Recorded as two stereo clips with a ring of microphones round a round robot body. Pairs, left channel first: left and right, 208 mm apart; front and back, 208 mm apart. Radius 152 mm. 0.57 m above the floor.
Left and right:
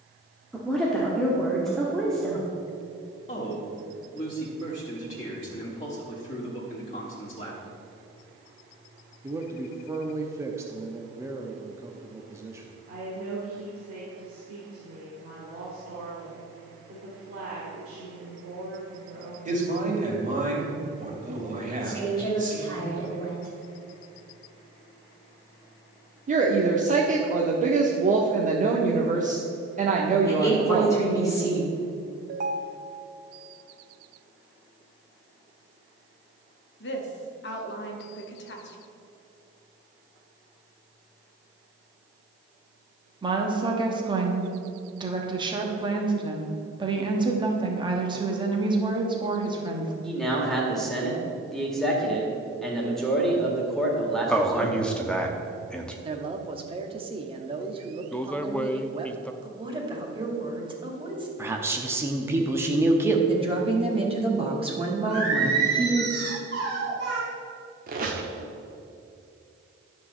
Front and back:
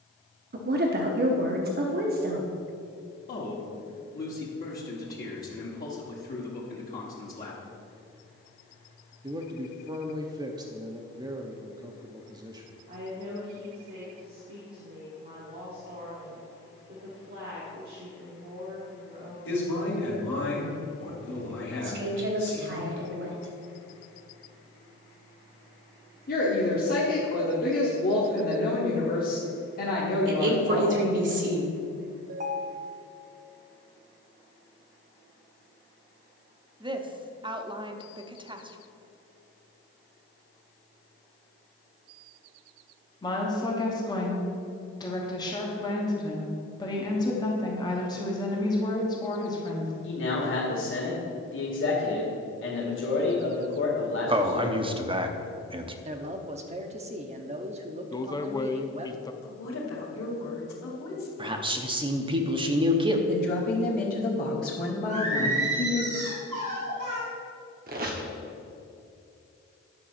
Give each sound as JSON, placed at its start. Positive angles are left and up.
{"t": 0.5, "sound": "a woman speaking", "azimuth_deg": 175, "distance_m": 0.8}
{"t": 3.3, "sound": "a man speaking", "azimuth_deg": 35, "distance_m": 1.7}
{"t": 9.2, "sound": "a man speaking", "azimuth_deg": -145, "distance_m": 0.6}
{"t": 12.9, "sound": "a woman speaking", "azimuth_deg": -140, "distance_m": 1.4}
{"t": 19.4, "sound": "a man speaking", "azimuth_deg": -40, "distance_m": 2.5}
{"t": 21.8, "sound": "a woman speaking", "azimuth_deg": 165, "distance_m": 2.5}
{"t": 26.3, "sound": "a woman speaking", "azimuth_deg": -40, "distance_m": 1.1}
{"t": 30.2, "sound": "a woman speaking", "azimuth_deg": 165, "distance_m": 2.0}
{"t": 32.3, "sound": "a ringtone", "azimuth_deg": -135, "distance_m": 0.6}
{"t": 36.8, "sound": "a woman speaking", "azimuth_deg": 115, "distance_m": 1.1}
{"t": 43.2, "sound": "a woman speaking", "azimuth_deg": -50, "distance_m": 1.2}
{"t": 50.0, "sound": "a man speaking", "azimuth_deg": 0, "distance_m": 2.0}
{"t": 54.3, "sound": "a man speaking", "azimuth_deg": 170, "distance_m": 0.7}
{"t": 56.0, "sound": "a man speaking", "azimuth_deg": -140, "distance_m": 0.7}
{"t": 58.1, "sound": "a man speaking", "azimuth_deg": 20, "distance_m": 0.6}
{"t": 59.4, "sound": "a woman speaking", "azimuth_deg": -25, "distance_m": 2.5}
{"t": 61.4, "sound": "a man speaking", "azimuth_deg": -155, "distance_m": 0.7}
{"t": 63.3, "sound": "a woman speaking", "azimuth_deg": -35, "distance_m": 1.7}
{"t": 65.1, "sound": "singing", "azimuth_deg": -145, "distance_m": 2.5}
{"t": 67.9, "sound": "a squeak", "azimuth_deg": -135, "distance_m": 0.9}